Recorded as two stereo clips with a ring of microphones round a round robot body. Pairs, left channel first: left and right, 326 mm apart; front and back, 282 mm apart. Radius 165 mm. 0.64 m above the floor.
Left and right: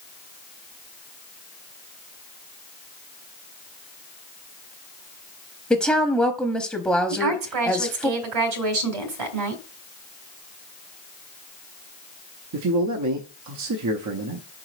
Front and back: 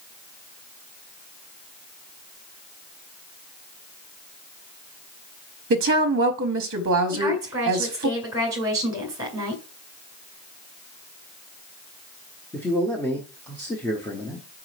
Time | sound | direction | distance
5.7 | a woman speaking | 175° left | 0.8 m
7.1 | a woman speaking | 100° right | 1.8 m
12.5 | a man speaking | 80° right | 0.7 m